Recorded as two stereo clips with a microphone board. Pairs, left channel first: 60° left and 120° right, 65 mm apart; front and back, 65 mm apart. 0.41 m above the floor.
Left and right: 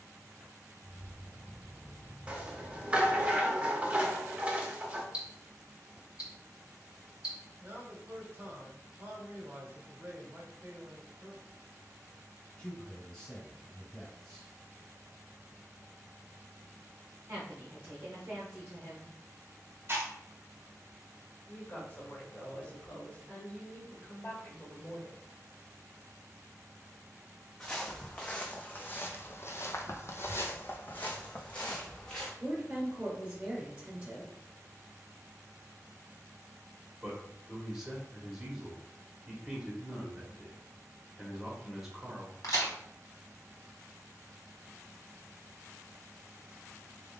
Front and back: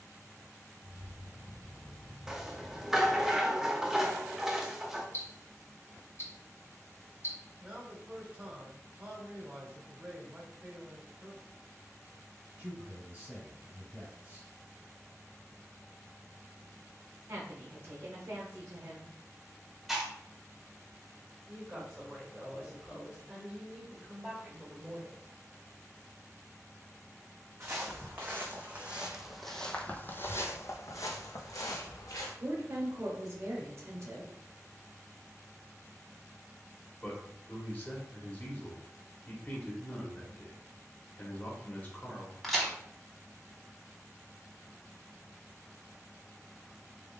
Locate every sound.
0.8 s keys jangling: 30° right, 1.5 m
2.3 s a rattle: 110° right, 0.7 m
5.1 s ticking: 45° right, 0.9 m
7.6 s a man speaking: 130° right, 1.1 m
12.6 s a man speaking: 135° left, 2.0 m
17.3 s a woman speaking: 160° right, 0.9 m
19.9 s chewing: 95° right, 1.0 m
21.5 s a woman speaking: 110° left, 1.7 m
27.6 s footsteps: 130° left, 1.3 m; by 32.3 s 10° right, 1.4 m
32.4 s a woman speaking: 165° left, 1.6 m
37.0 s a man speaking: 45° right, 1.1 m
42.4 s a crack: 90° left, 1.1 m